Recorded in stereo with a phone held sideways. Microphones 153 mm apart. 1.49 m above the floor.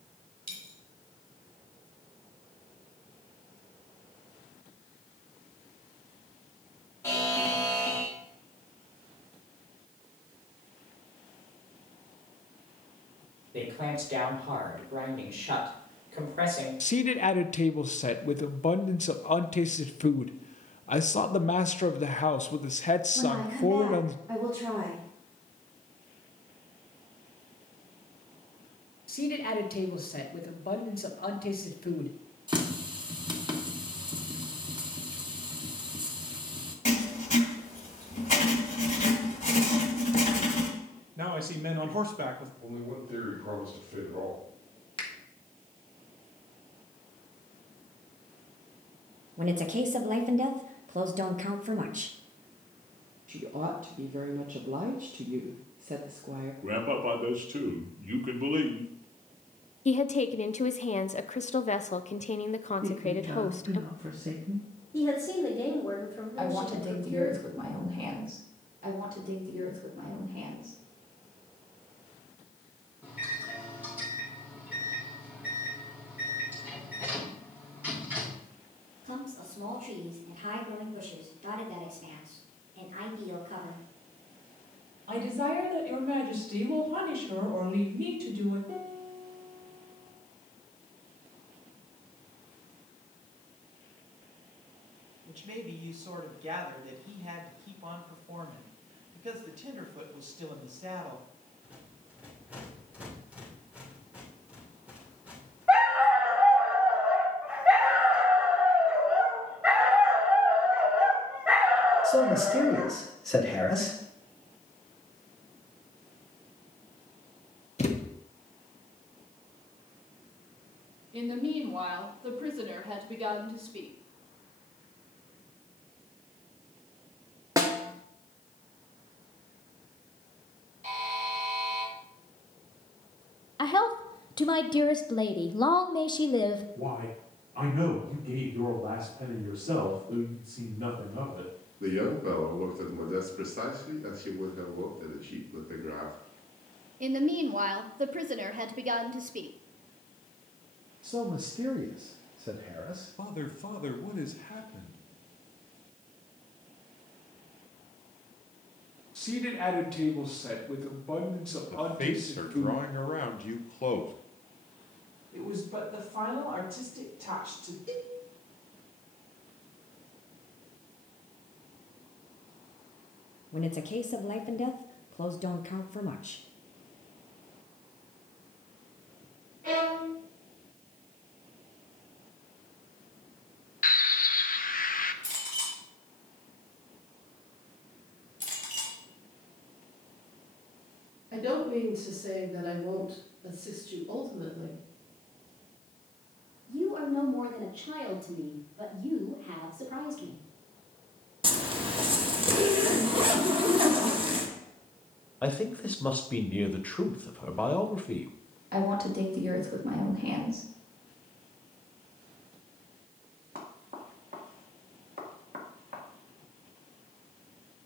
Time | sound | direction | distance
0.5 | a dropped coin | 60° right (ahead or behind) | 3 m
7.0 | a buzzer | 15° left (ahead or behind) | 2 m
13.5 | a man speaking | 75° right (ahead or behind) | 4 m
16.8 | a man speaking | 50° left (ahead or behind) | 0.5 m
23.1 | a woman speaking | 25° right (ahead or behind) | 2.5 m
29.1 | a man speaking | 70° left (ahead or behind) | 1.3 m
32.5 | a running tap | 30° right (ahead or behind) | 1.0 m
36.9 | writing | 55° left (ahead or behind) | 1.9 m
41.2 | a man speaking | 75° right (ahead or behind) | 1.4 m
42.6 | a man speaking | 70° right (ahead or behind) | 4 m
45.0 | a finger snap | 35° left (ahead or behind) | 1.5 m
49.4 | a woman speaking | 55° right (ahead or behind) | 1.1 m
53.3 | a woman speaking | 60° right (ahead or behind) | 0.8 m
56.6 | a man speaking | 60° right (ahead or behind) | 1.4 m
59.9 | a woman speaking | 50° left (ahead or behind) | 0.5 m
62.8 | a man speaking | 55° right (ahead or behind) | 1.4 m
64.9 | a woman speaking | 20° left (ahead or behind) | 2.5 m
66.4 | a woman speaking | 35° right (ahead or behind) | 3 m
68.8 | a woman speaking | 70° right (ahead or behind) | 5 m
73.0 | a microwave | 10° right (ahead or behind) | 3.5 m
79.0 | a woman speaking | 65° right (ahead or behind) | 4 m
85.1 | a woman speaking | 85° right | 5 m
88.7 | a piano | 70° right (ahead or behind) | 4.5 m
95.3 | a man speaking | 50° right (ahead or behind) | 2 m
101.6 | a rattle | 10° right (ahead or behind) | 3 m
105.7 | a dog barking | 10° right (ahead or behind) | 1.4 m
112.0 | a man speaking | 5° left (ahead or behind) | 3 m
117.8 | a thud | 45° left (ahead or behind) | 1.0 m
121.1 | a woman speaking | 35° right (ahead or behind) | 1.9 m
127.6 | a snare drum | 20° right (ahead or behind) | 1.4 m
130.8 | a buzzer | 50° right (ahead or behind) | 2 m
133.6 | a woman speaking | 30° left (ahead or behind) | 0.7 m
136.7 | a man speaking | 80° right | 3.5 m
141.8 | a man speaking | 85° right | 2.5 m
147.0 | a woman speaking | 55° right (ahead or behind) | 0.8 m
151.0 | a man speaking | 30° right (ahead or behind) | 0.9 m
153.2 | a man speaking | 60° left (ahead or behind) | 0.9 m
159.2 | a man speaking | 5° left (ahead or behind) | 2 m
161.7 | a man speaking | 55° left (ahead or behind) | 0.9 m
165.3 | a woman speaking | 85° right | 5.5 m
167.9 | a cowbell | 75° right (ahead or behind) | 5.5 m
173.5 | a woman speaking | 50° left (ahead or behind) | 0.6 m
179.6 | a violin | 60° right (ahead or behind) | 2.5 m
183.8 | a bird | 65° left (ahead or behind) | 0.5 m
185.2 | a clink | 55° right (ahead or behind) | 4.5 m
188.4 | a clink | 55° right (ahead or behind) | 2 m
191.3 | a woman speaking | 85° right | 3 m
196.7 | a woman speaking | 60° right (ahead or behind) | 4 m
201.4 | a zipper | 35° right (ahead or behind) | 1.1 m
205.4 | a man speaking | 10° left (ahead or behind) | 1.0 m
208.7 | a woman speaking | 85° right | 3 m
213.6 | knocking | 70° right (ahead or behind) | 1.7 m